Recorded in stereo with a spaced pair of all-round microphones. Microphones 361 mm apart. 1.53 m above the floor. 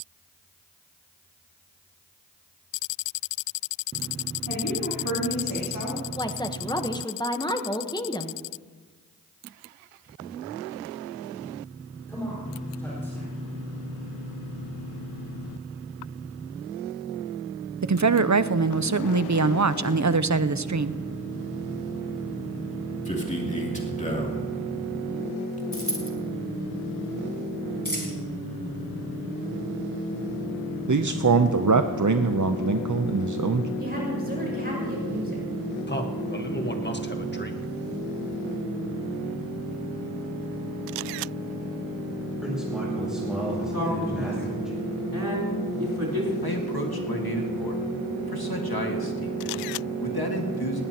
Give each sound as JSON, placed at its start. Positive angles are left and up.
{"t": 4.5, "sound": "a woman speaking", "side_deg": 70, "distance_m": 3.5}
{"t": 6.2, "sound": "a woman speaking", "side_deg": 10, "distance_m": 1.0}
{"t": 12.1, "sound": "a man speaking", "side_deg": 5, "distance_m": 4.5}
{"t": 17.8, "sound": "a woman speaking", "side_deg": -50, "distance_m": 0.5}
{"t": 23.1, "sound": "a man speaking", "side_deg": 20, "distance_m": 2.5}
{"t": 25.7, "sound": "a dropped coin", "side_deg": 50, "distance_m": 2.0}
{"t": 27.9, "sound": "a dropped coin", "side_deg": -30, "distance_m": 4.0}
{"t": 30.9, "sound": "a man speaking", "side_deg": -55, "distance_m": 0.6}
{"t": 33.8, "sound": "a woman speaking", "side_deg": -25, "distance_m": 6.0}
{"t": 35.9, "sound": "a man speaking", "side_deg": 30, "distance_m": 1.3}
{"t": 42.4, "sound": "a man speaking", "side_deg": 0, "distance_m": 7.5}
{"t": 43.7, "sound": "a man speaking", "side_deg": -65, "distance_m": 3.5}
{"t": 46.4, "sound": "a man speaking", "side_deg": 85, "distance_m": 1.7}